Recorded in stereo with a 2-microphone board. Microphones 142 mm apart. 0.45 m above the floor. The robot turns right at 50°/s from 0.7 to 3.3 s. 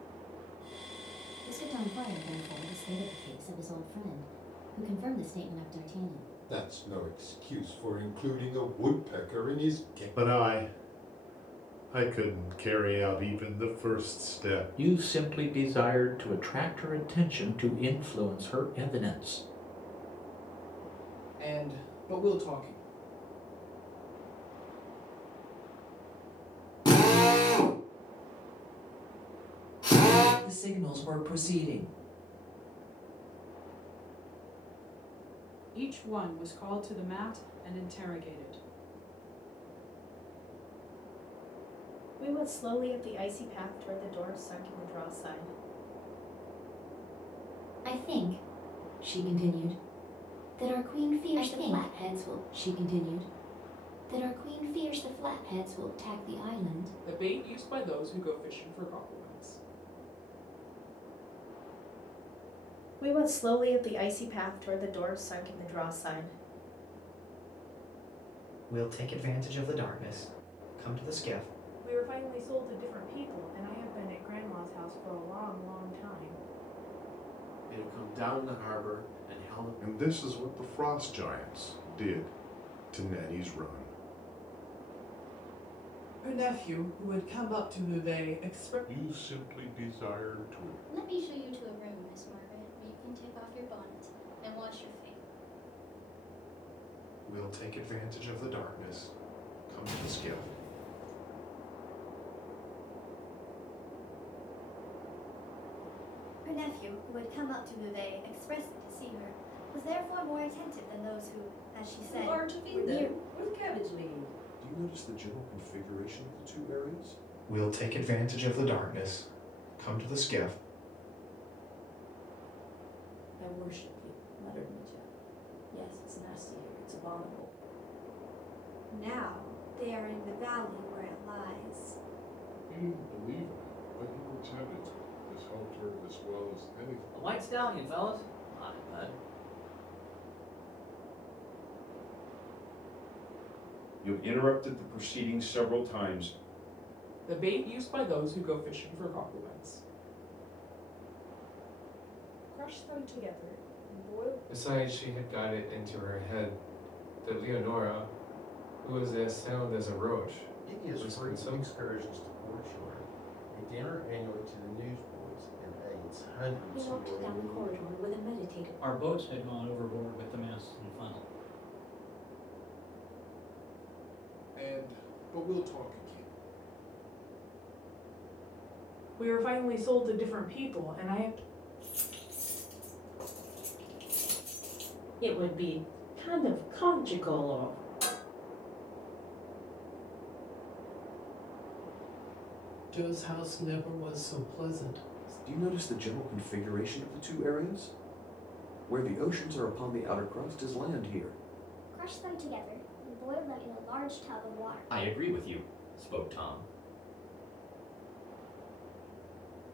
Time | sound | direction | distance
1.5 | a woman speaking | centre (ahead or behind) | 0.8 m
6.5 | a man speaking | 30° left (ahead or behind) | 1.9 m
10.2 | a man speaking | 15° right (ahead or behind) | 0.8 m
14.8 | a man speaking | 10° left (ahead or behind) | 0.9 m
21.4 | a man speaking | 45° left (ahead or behind) | 1.0 m
26.9 | a drill | 30° left (ahead or behind) | 1.1 m
30.4 | a woman speaking | 20° left (ahead or behind) | 1.8 m
35.7 | a woman speaking | 5° left (ahead or behind) | 1.1 m
42.2 | a woman speaking | 45° left (ahead or behind) | 2 m
47.9 | a woman speaking | 10° right (ahead or behind) | 0.9 m
51.4 | a woman speaking | 25° right (ahead or behind) | 1.3 m
57.0 | a woman speaking | 35° left (ahead or behind) | 1.4 m
63.0 | a woman speaking | 25° left (ahead or behind) | 0.8 m
68.7 | a man speaking | 50° left (ahead or behind) | 1.8 m
71.8 | a woman speaking | 20° right (ahead or behind) | 1.0 m
77.7 | a man speaking | 10° right (ahead or behind) | 1.4 m
79.8 | a man speaking | 5° right (ahead or behind) | 0.7 m
86.2 | a woman speaking | 55° left (ahead or behind) | 1.9 m
88.9 | a man speaking | 15° right (ahead or behind) | 0.9 m
90.9 | a woman speaking | 25° left (ahead or behind) | 1.4 m
97.3 | a man speaking | 30° left (ahead or behind) | 1.0 m
99.9 | an explosion | 45° left (ahead or behind) | 1.5 m
106.5 | a woman speaking | 25° left (ahead or behind) | 1.2 m
112.1 | a woman speaking | 50° left (ahead or behind) | 2.5 m
114.6 | a man speaking | 40° left (ahead or behind) | 2 m
117.5 | a man speaking | 60° left (ahead or behind) | 1.5 m
123.4 | a woman speaking | 30° left (ahead or behind) | 0.9 m
128.9 | a woman speaking | 10° right (ahead or behind) | 0.8 m
132.7 | a man speaking | 10° left (ahead or behind) | 1.0 m
137.1 | a man speaking | 20° left (ahead or behind) | 0.9 m
144.0 | a man speaking | 40° left (ahead or behind) | 1.6 m
147.3 | a woman speaking | 20° right (ahead or behind) | 1.3 m
152.5 | a woman speaking | 50° left (ahead or behind) | 1.2 m
154.5 | a man speaking | 25° left (ahead or behind) | 1.9 m
160.7 | a man speaking | 50° left (ahead or behind) | 2 m
166.7 | a woman speaking | 15° left (ahead or behind) | 1.3 m
168.8 | a man speaking | 40° left (ahead or behind) | 1.7 m
174.6 | a man speaking | 25° left (ahead or behind) | 0.8 m
179.2 | a woman speaking | 5° left (ahead or behind) | 1.0 m
181.4 | keys jangling | 50° left (ahead or behind) | 1.1 m
185.2 | a woman speaking | 25° left (ahead or behind) | 1.2 m
188.0 | dishes clattering | 45° left (ahead or behind) | 1.6 m
192.9 | a woman speaking | 55° left (ahead or behind) | 1.9 m
195.5 | a man speaking | 15° left (ahead or behind) | 1.0 m
201.9 | a woman speaking | 30° right (ahead or behind) | 1.1 m
204.9 | a man speaking | 45° left (ahead or behind) | 2.0 m